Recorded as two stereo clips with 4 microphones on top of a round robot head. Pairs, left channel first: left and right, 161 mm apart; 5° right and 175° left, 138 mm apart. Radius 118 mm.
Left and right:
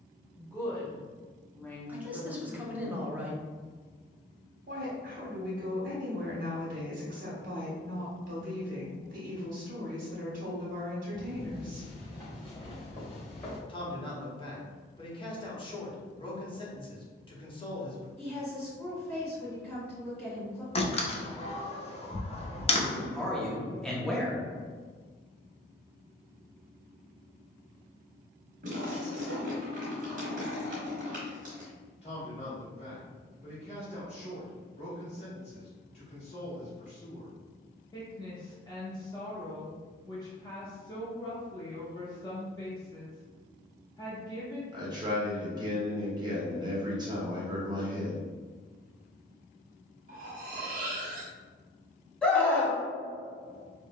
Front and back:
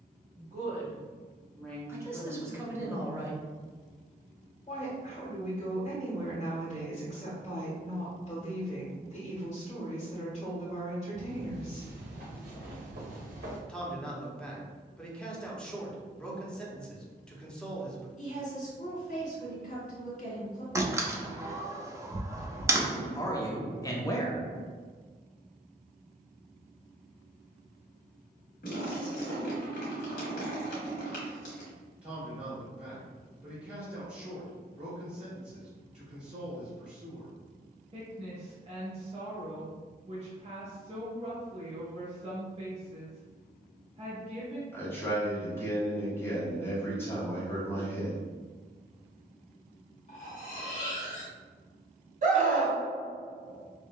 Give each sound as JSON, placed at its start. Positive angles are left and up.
{"t": 0.4, "sound": "a woman speaking", "azimuth_deg": 155, "distance_m": 1.7}
{"t": 1.9, "sound": "a man speaking", "azimuth_deg": -150, "distance_m": 1.1}
{"t": 4.7, "sound": "a woman speaking", "azimuth_deg": -60, "distance_m": 1.4}
{"t": 11.2, "sound": "footsteps", "azimuth_deg": 160, "distance_m": 1.9}
{"t": 13.7, "sound": "a man speaking", "azimuth_deg": 75, "distance_m": 1.2}
{"t": 18.2, "sound": "a woman speaking", "azimuth_deg": 0, "distance_m": 1.9}
{"t": 20.8, "sound": "a door slam", "azimuth_deg": 115, "distance_m": 1.0}
{"t": 22.9, "sound": "a man speaking", "azimuth_deg": 10, "distance_m": 0.9}
{"t": 28.6, "sound": "a splash", "azimuth_deg": -35, "distance_m": 1.1}
{"t": 32.0, "sound": "a man speaking", "azimuth_deg": 135, "distance_m": 1.9}
{"t": 37.9, "sound": "a woman speaking", "azimuth_deg": 150, "distance_m": 1.0}
{"t": 44.7, "sound": "a man speaking", "azimuth_deg": -60, "distance_m": 1.4}
{"t": 50.1, "sound": "cutlery clinking", "azimuth_deg": -45, "distance_m": 1.1}
{"t": 52.2, "sound": "a scream", "azimuth_deg": 170, "distance_m": 1.7}